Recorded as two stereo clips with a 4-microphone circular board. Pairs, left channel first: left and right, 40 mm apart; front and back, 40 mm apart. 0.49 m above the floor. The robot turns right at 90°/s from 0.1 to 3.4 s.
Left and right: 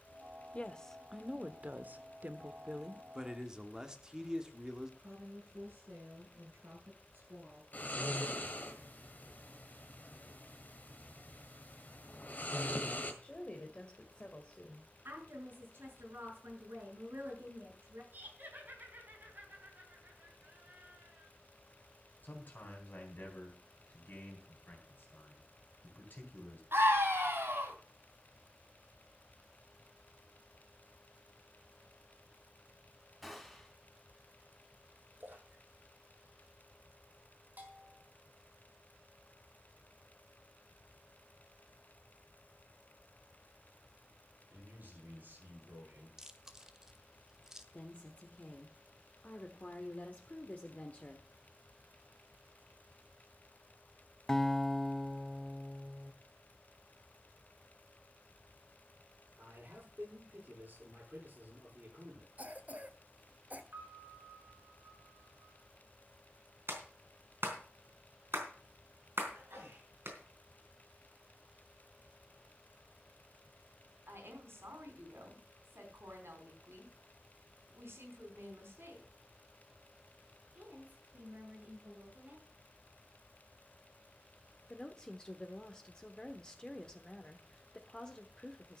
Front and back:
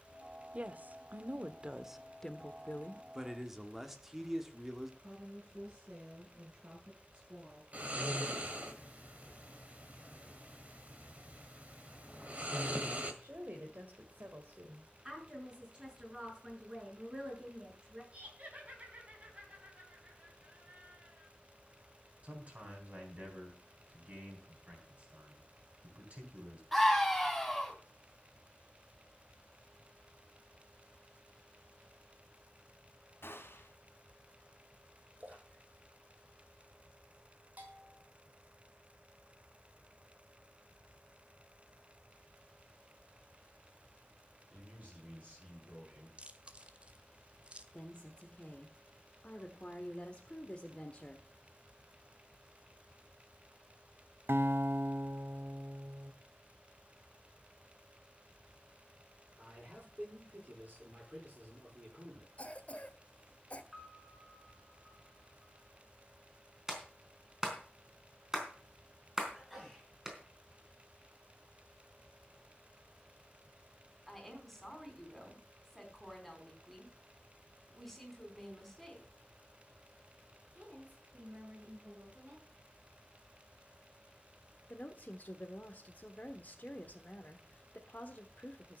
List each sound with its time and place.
0.5 s a woman speaking: 135° left, 1.0 m; by 3.0 s 5° left, 1.0 m
3.1 s a man speaking: 135° right, 1.3 m; by 4.9 s 115° right, 1.3 m
5.0 s a woman speaking: 120° right, 8.5 m
7.7 s snoring: 130° left, 1.7 m
13.2 s a woman speaking: 150° left, 1.7 m
15.1 s a woman speaking: 110° right, 6 m
18.1 s laughter: 125° right, 4 m
22.2 s a man speaking: 130° left, 4 m
26.7 s a scream: 85° right, 4 m
33.2 s a gunshot: straight ahead, 2 m
35.2 s a splash: 130° right, 3.5 m
37.6 s a bell: 130° right, 3.5 m
44.5 s a man speaking: 125° right, 9.5 m
46.2 s chewing: 155° right, 1.0 m
47.7 s a woman speaking: 50° left, 1.3 m
54.3 s a guitar: 170° left, 0.6 m
59.4 s a man speaking: 130° right, 9 m
62.4 s a cough: 50° right, 1.4 m
63.7 s a piano: 95° right, 6 m
66.7 s a clap: 100° right, 4 m
69.3 s a sneeze: 90° right, 5 m
74.1 s a woman speaking: 85° right, 4 m
80.5 s a woman speaking: 140° right, 7.5 m
84.7 s a woman speaking: 25° left, 1.0 m